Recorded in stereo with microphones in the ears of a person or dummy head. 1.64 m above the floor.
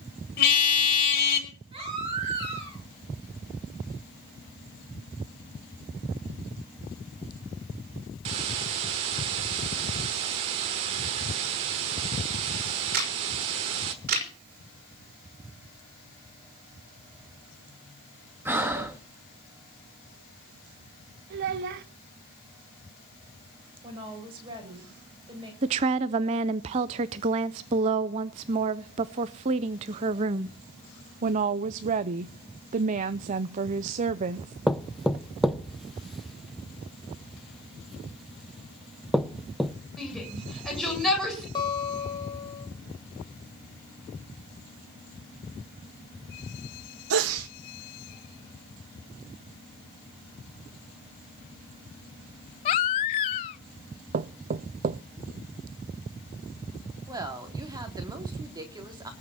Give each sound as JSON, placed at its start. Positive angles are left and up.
{"t": 0.4, "sound": "a car horn", "side_deg": 55, "distance_m": 4.0}
{"t": 1.7, "sound": "a baby crying", "side_deg": -25, "distance_m": 9.0}
{"t": 8.2, "sound": "a hiss", "side_deg": -20, "distance_m": 1.3}
{"t": 12.9, "sound": "a camera shutter", "side_deg": -50, "distance_m": 5.5}
{"t": 18.4, "sound": "breathing", "side_deg": -5, "distance_m": 1.3}
{"t": 21.3, "sound": "a child speaking", "side_deg": -45, "distance_m": 1.2}
{"t": 23.8, "sound": "a woman speaking", "side_deg": -25, "distance_m": 8.0}
{"t": 25.6, "sound": "a woman speaking", "side_deg": -20, "distance_m": 0.6}
{"t": 31.2, "sound": "a woman speaking", "side_deg": -40, "distance_m": 0.8}
{"t": 34.7, "sound": "knocking", "side_deg": 0, "distance_m": 0.9}
{"t": 40.0, "sound": "a shout", "side_deg": 5, "distance_m": 7.5}
{"t": 41.5, "sound": "a guitar", "side_deg": 25, "distance_m": 2.5}
{"t": 47.1, "sound": "a sneeze", "side_deg": -70, "distance_m": 2.0}
{"t": 52.6, "sound": "a baby crying", "side_deg": 30, "distance_m": 0.7}
{"t": 54.1, "sound": "knocking", "side_deg": -40, "distance_m": 0.6}
{"t": 57.1, "sound": "a woman speaking", "side_deg": -20, "distance_m": 3.0}